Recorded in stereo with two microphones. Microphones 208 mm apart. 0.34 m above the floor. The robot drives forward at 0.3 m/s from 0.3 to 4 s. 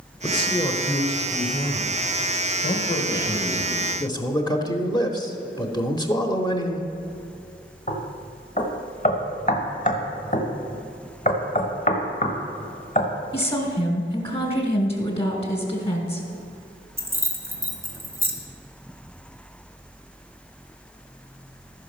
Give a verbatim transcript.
But still appears to be warm. Don't break it, please. Just hold the cup to your lips, but don't swallow any. He sought him and conjured him to adopt his defense.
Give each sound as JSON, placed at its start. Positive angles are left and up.
{"t": 0.2, "sound": "a man speaking", "side_deg": 25, "distance_m": 1.1}
{"t": 2.6, "sound": "a man speaking", "side_deg": 45, "distance_m": 1.1}
{"t": 4.0, "sound": "a man speaking", "side_deg": 20, "distance_m": 0.9}
{"t": 7.9, "sound": "knocking", "side_deg": 35, "distance_m": 1.2}
{"t": 13.3, "sound": "a woman speaking", "side_deg": 25, "distance_m": 1.9}
{"t": 17.0, "sound": "keys jangling", "side_deg": -10, "distance_m": 1.2}